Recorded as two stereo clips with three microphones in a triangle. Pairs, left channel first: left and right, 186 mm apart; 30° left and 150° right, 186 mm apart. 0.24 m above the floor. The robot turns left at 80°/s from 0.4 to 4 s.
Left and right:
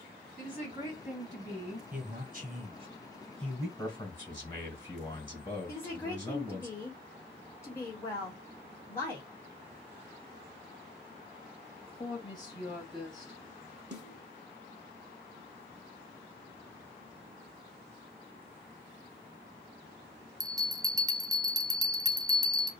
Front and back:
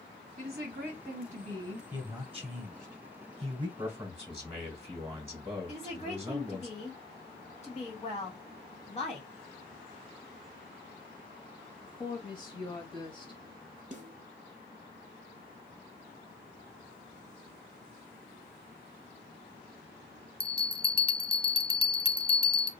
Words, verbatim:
It is a great thing to be. He had not changed. He re- Reference was made a few lines above. It is a great thing to be, to be, well, like. Corvus, your ghost.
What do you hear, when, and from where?
0.4 s a woman speaking: 110° right, 2.0 m; by 1.8 s 140° left, 2.0 m
1.9 s a man speaking: 70° right, 1.4 m; by 3.7 s 150° left, 1.4 m
3.8 s a man speaking: 150° left, 1.6 m; by 6.7 s 130° left, 1.6 m
5.7 s a woman speaking: 25° left, 1.8 m
12.0 s a woman speaking: 55° left, 1.0 m
13.9 s a snare drum: 100° right, 0.9 m
20.4 s a bell: 25° right, 0.5 m